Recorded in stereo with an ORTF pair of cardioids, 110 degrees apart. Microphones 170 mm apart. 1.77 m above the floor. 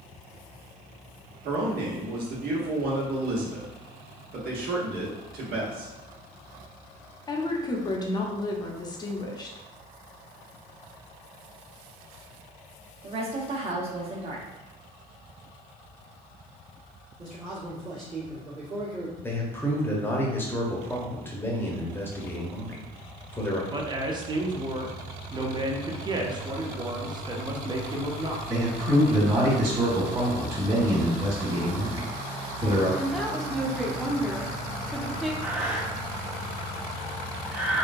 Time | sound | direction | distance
1.4 | a man speaking | 65° right | 1.2 m
7.3 | a woman speaking | 25° left | 0.7 m
13.0 | a woman speaking | 35° right | 1.2 m
17.2 | a man speaking | 30° right | 1.3 m
19.2 | a man speaking | 15° left | 0.9 m
23.7 | a man speaking | 25° right | 0.7 m
28.5 | a man speaking | 25° right | 1.8 m
33.0 | a woman speaking | straight ahead | 0.8 m
35.4 | breathing | 5° right | 0.6 m